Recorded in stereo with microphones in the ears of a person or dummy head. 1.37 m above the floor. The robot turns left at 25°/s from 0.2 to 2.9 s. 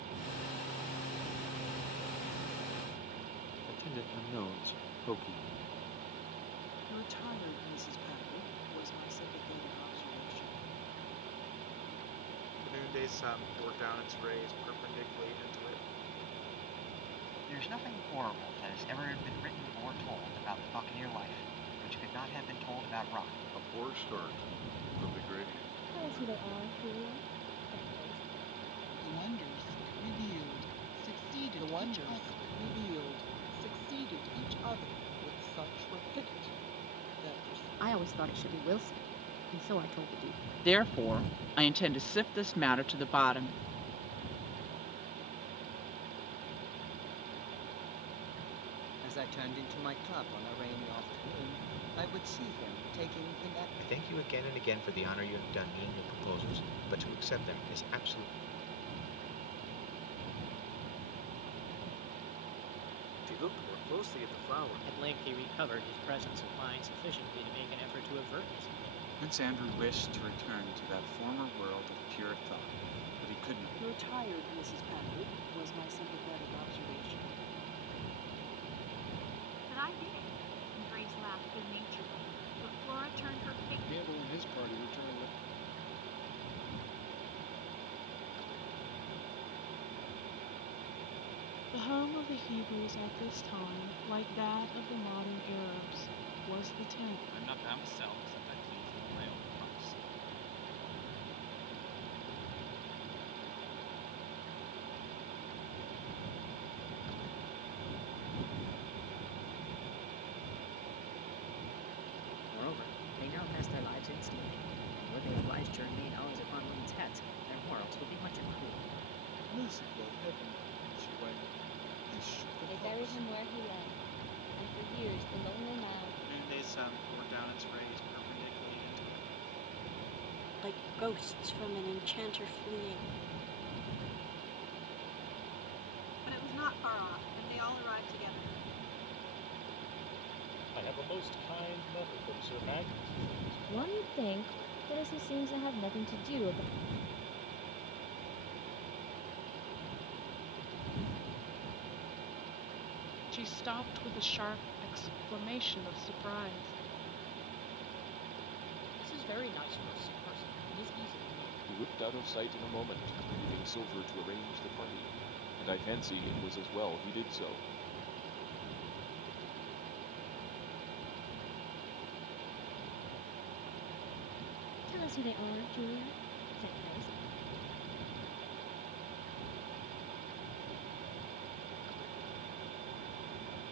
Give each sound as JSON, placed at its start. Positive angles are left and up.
{"t": 3.7, "sound": "a man speaking", "side_deg": 10}
{"t": 6.9, "sound": "a woman speaking", "side_deg": 80}
{"t": 12.6, "sound": "a man speaking", "side_deg": -70}
{"t": 17.5, "sound": "a man speaking", "side_deg": 5}
{"t": 23.5, "sound": "a man speaking", "side_deg": -5}
{"t": 25.9, "sound": "a woman speaking", "side_deg": -15}
{"t": 29.0, "sound": "a woman speaking", "side_deg": 45}
{"t": 31.6, "sound": "a woman speaking", "side_deg": -25}
{"t": 37.8, "sound": "a woman speaking", "side_deg": -60}
{"t": 40.6, "sound": "a woman speaking", "side_deg": 5}
{"t": 49.0, "sound": "a man speaking", "side_deg": -50}
{"t": 53.8, "sound": "a man speaking", "side_deg": 70}
{"t": 63.3, "sound": "a man speaking", "side_deg": -65}
{"t": 64.8, "sound": "a man speaking", "side_deg": -55}
{"t": 69.2, "sound": "a man speaking", "side_deg": -80}
{"t": 73.8, "sound": "a woman speaking", "side_deg": -30}
{"t": 79.7, "sound": "a woman speaking", "side_deg": -15}
{"t": 83.9, "sound": "a man speaking", "side_deg": 70}
{"t": 91.7, "sound": "a woman speaking", "side_deg": 65}
{"t": 97.3, "sound": "a man speaking", "side_deg": -65}
{"t": 112.5, "sound": "a man speaking", "side_deg": 45}
{"t": 119.5, "sound": "a man speaking", "side_deg": -45}
{"t": 122.7, "sound": "a woman speaking", "side_deg": 30}
{"t": 126.2, "sound": "a man speaking", "side_deg": 80}
{"t": 130.6, "sound": "a woman speaking", "side_deg": -5}
{"t": 136.3, "sound": "a woman speaking", "side_deg": 85}
{"t": 140.8, "sound": "a man speaking", "side_deg": 35}
{"t": 143.7, "sound": "a woman speaking", "side_deg": 30}
{"t": 153.3, "sound": "a woman speaking", "side_deg": 0}
{"t": 159.0, "sound": "a man speaking", "side_deg": 20}
{"t": 161.7, "sound": "a man speaking", "side_deg": 25}
{"t": 174.9, "sound": "a woman speaking", "side_deg": 55}